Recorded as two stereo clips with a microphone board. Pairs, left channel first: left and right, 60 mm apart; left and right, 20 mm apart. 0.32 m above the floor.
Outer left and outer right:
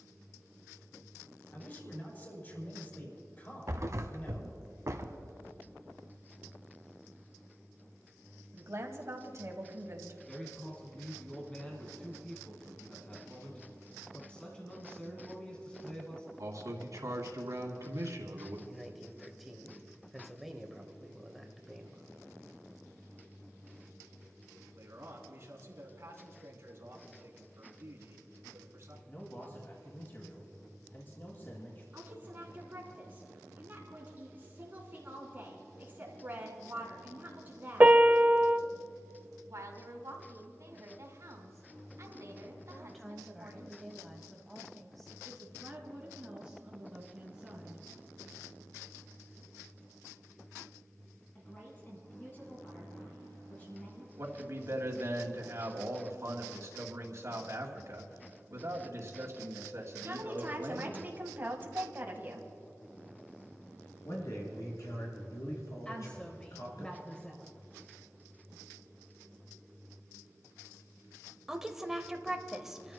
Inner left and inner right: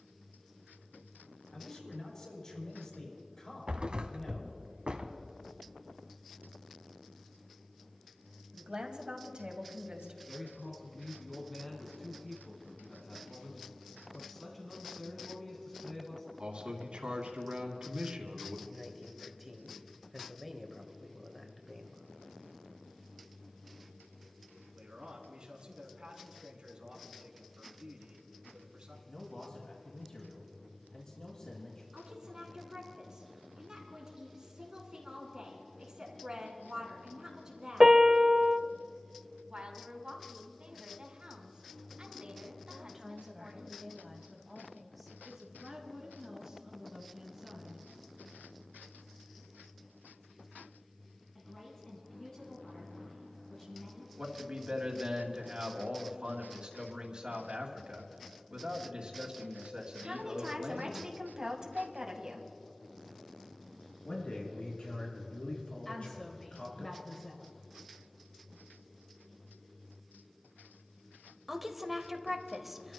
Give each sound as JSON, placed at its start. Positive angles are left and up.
{"t": 1.5, "sound": "a man speaking", "side_deg": 40, "distance_m": 5.5}
{"t": 3.7, "sound": "a thud", "side_deg": -60, "distance_m": 1.1}
{"t": 8.5, "sound": "a woman speaking", "side_deg": -50, "distance_m": 2.0}
{"t": 10.2, "sound": "a man speaking", "side_deg": 15, "distance_m": 2.5}
{"t": 16.4, "sound": "a man speaking", "side_deg": -65, "distance_m": 2.0}
{"t": 18.7, "sound": "a man speaking", "side_deg": 0, "distance_m": 1.5}
{"t": 24.7, "sound": "a man speaking", "side_deg": -50, "distance_m": 3.0}
{"t": 29.1, "sound": "a man speaking", "side_deg": 40, "distance_m": 2.5}
{"t": 31.9, "sound": "a woman speaking", "side_deg": -30, "distance_m": 4.0}
{"t": 37.8, "sound": "a piano", "side_deg": -25, "distance_m": 0.7}
{"t": 39.5, "sound": "a woman speaking", "side_deg": -60, "distance_m": 3.0}
{"t": 42.7, "sound": "a woman speaking", "side_deg": 0, "distance_m": 2.0}
{"t": 45.2, "sound": "a woman speaking", "side_deg": -15, "distance_m": 4.0}
{"t": 51.4, "sound": "a woman speaking", "side_deg": 35, "distance_m": 3.0}
{"t": 54.2, "sound": "a man speaking", "side_deg": -50, "distance_m": 2.5}
{"t": 60.0, "sound": "a woman speaking", "side_deg": -30, "distance_m": 1.9}
{"t": 64.0, "sound": "a man speaking", "side_deg": 75, "distance_m": 4.0}
{"t": 65.8, "sound": "a woman speaking", "side_deg": 20, "distance_m": 1.5}
{"t": 71.5, "sound": "a woman speaking", "side_deg": -5, "distance_m": 1.0}